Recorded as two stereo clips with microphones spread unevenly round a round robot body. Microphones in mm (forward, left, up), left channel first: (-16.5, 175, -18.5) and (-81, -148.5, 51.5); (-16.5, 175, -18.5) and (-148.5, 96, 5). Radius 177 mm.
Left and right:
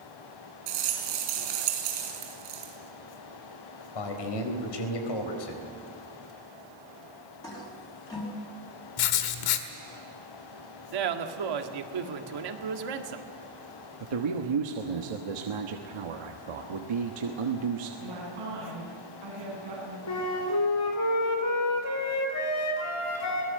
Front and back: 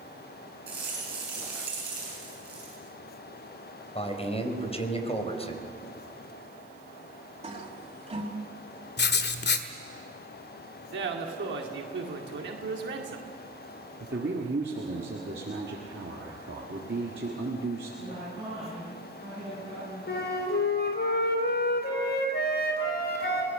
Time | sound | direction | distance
0.7 | a rattle | 95° right | 7.5 m
4.0 | a man speaking | 85° left | 4 m
7.4 | a toilet flushing | 160° left | 5 m
9.0 | writing | 45° left | 1.3 m
10.9 | a man speaking | 120° right | 2 m
14.0 | a man speaking | 100° right | 1.4 m
18.0 | a woman speaking | 75° right | 9 m
20.1 | a flute | 35° left | 3 m